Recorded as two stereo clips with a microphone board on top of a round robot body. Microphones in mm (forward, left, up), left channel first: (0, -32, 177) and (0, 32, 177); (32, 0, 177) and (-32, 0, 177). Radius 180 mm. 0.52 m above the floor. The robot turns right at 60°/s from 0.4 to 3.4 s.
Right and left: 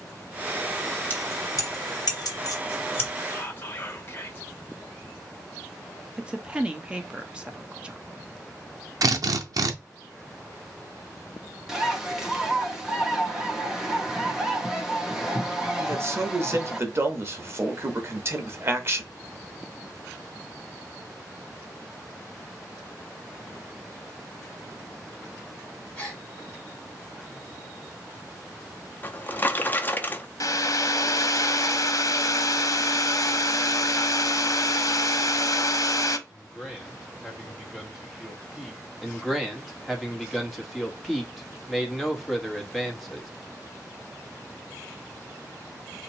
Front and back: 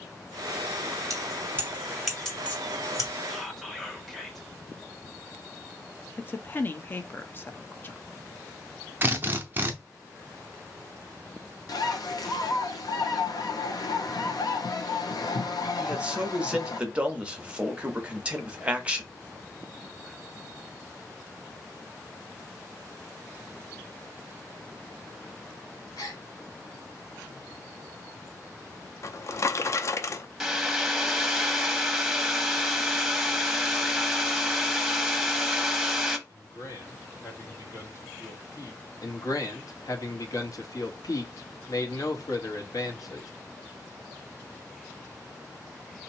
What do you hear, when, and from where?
1.1 s keys jangling: 150° right, 2.0 m; by 3.1 s 30° right, 2.0 m
3.3 s whispering: 90° right, 1.1 m; by 4.5 s 85° right, 1.1 m
6.2 s a woman speaking: 30° left, 0.8 m
9.0 s a drill: 120° left, 0.5 m
11.7 s a bird: 5° left, 1.0 m
15.8 s a man speaking: 115° left, 1.3 m
26.0 s a gasp: 20° right, 1.8 m
29.0 s a drawer: 30° right, 0.7 m
30.4 s a hair dryer: 95° right, 1.0 m
36.3 s a man speaking: 5° left, 1.9 m
39.0 s a man speaking: straight ahead, 1.5 m